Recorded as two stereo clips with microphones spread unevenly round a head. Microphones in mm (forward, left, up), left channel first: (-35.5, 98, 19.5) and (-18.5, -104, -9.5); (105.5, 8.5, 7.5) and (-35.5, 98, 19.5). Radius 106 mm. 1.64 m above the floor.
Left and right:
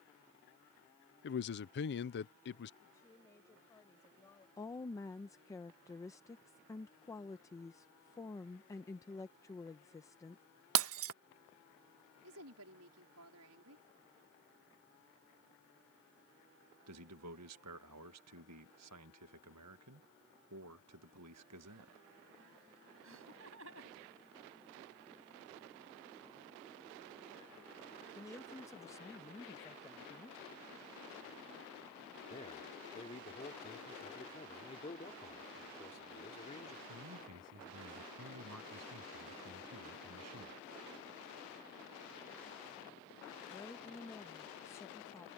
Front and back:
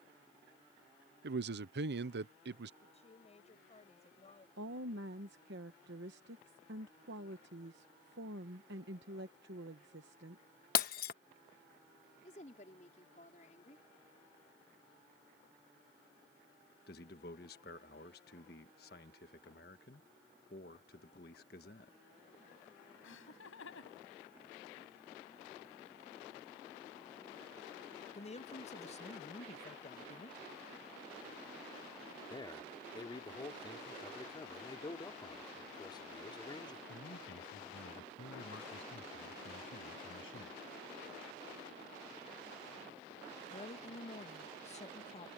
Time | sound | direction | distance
1.2 | a man speaking | 130° left | ?
2.8 | a woman speaking | 20° left | ?
4.6 | a woman speaking | 165° left | ?
10.8 | breaking glass | 75° right | ?
12.2 | a woman speaking | 95° right | ?
16.9 | a man speaking | 80° right | ?
23.0 | laughter | 50° right | ?
28.1 | a man speaking | 20° left | ?
32.3 | a man speaking | 30° left | ?
36.9 | a man speaking | 65° right | ?
43.5 | a woman speaking | 15° left | ?